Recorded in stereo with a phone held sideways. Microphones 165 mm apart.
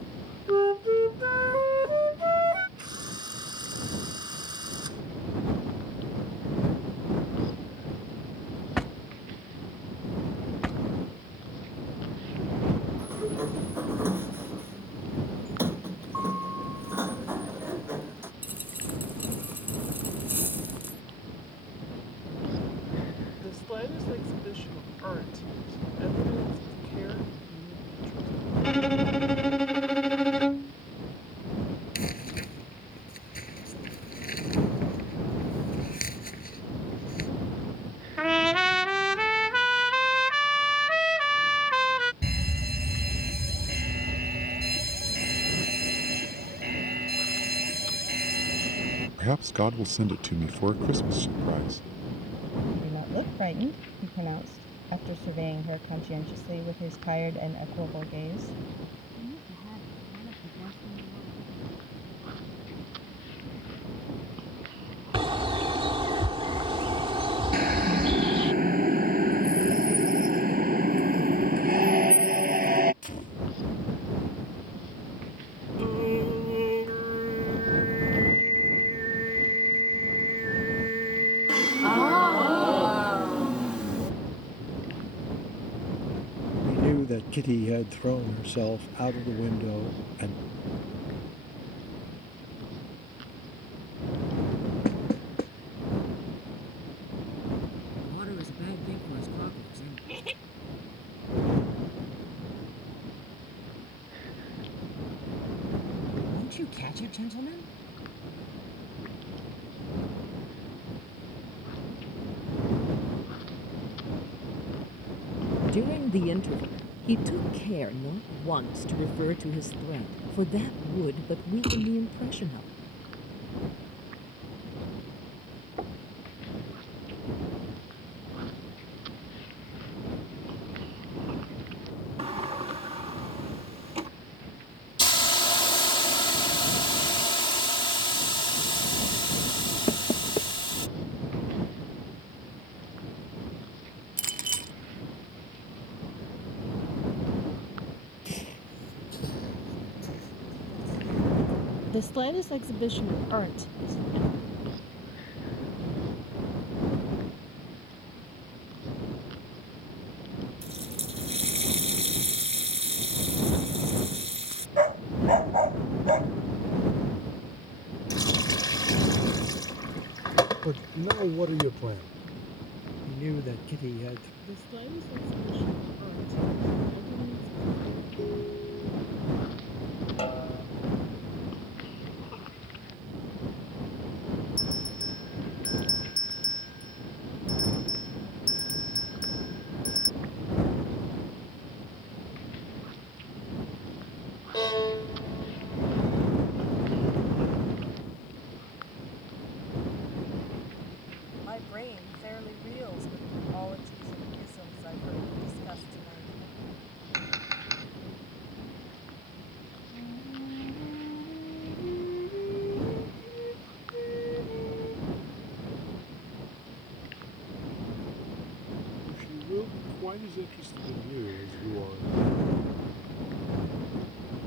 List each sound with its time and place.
0.5 s a flute: 30° right (ahead or behind)
2.8 s a drill: 25° right (ahead or behind)
8.8 s a drawer: centre (ahead or behind)
13.0 s a sliding door: 15° right (ahead or behind)
18.4 s a dropped coin: 10° right (ahead or behind)
23.4 s a woman speaking: 5° left (ahead or behind)
28.6 s a violin: 5° left (ahead or behind)
31.9 s crumpling: 65° left (ahead or behind)
38.2 s a trumpet: 5° right (ahead or behind)
42.2 s a fire alarm: 75° right (ahead or behind)
49.2 s a man speaking: 50° right (ahead or behind)
52.7 s a woman speaking: 45° right (ahead or behind)
59.2 s a woman speaking: 10° right (ahead or behind)
65.1 s a bird: 35° right (ahead or behind)
67.5 s a siren: 60° right (ahead or behind); by 72.9 s 65° right (ahead or behind)
73.0 s a gunshot: 55° left (ahead or behind)
75.8 s singing: 40° right (ahead or behind)
81.5 s a gasp: 5° right (ahead or behind)
86.7 s a man speaking: 50° left (ahead or behind)
94.8 s knocking: 75° left (ahead or behind)
98.1 s a man speaking: 85° left
100.1 s laughter: 5° right (ahead or behind)
106.3 s a woman speaking: 80° left
115.7 s a woman speaking: 50° left (ahead or behind)
121.6 s a gunshot: 35° right (ahead or behind)
125.8 s knocking: 50° right (ahead or behind)
132.2 s a sliding door: 35° right (ahead or behind)
135.0 s a hiss: 30° left (ahead or behind)
139.9 s knocking: 45° left (ahead or behind)
144.2 s a clink: 60° right (ahead or behind)
148.2 s footsteps: 45° left (ahead or behind); by 151.6 s 80° left
151.9 s a woman speaking: 35° left (ahead or behind)
160.6 s a running tap: 40° right (ahead or behind)
164.8 s a dog barking: 55° right (ahead or behind)
168.1 s a running tap: 25° left (ahead or behind)
170.6 s a man speaking: 45° right (ahead or behind)
173.1 s a man speaking: 65° left (ahead or behind)
174.4 s a woman speaking: 40° right (ahead or behind)
178.2 s a ringtone: 55° left (ahead or behind)
180.2 s a snare drum: 40° left (ahead or behind)
184.6 s a bell: 30° left (ahead or behind)
194.5 s a violin: 25° left (ahead or behind)
201.4 s a woman speaking: 15° left (ahead or behind)
207.1 s tapping: 20° right (ahead or behind)
209.9 s a flute: 70° left (ahead or behind)
219.1 s a man speaking: 45° right (ahead or behind)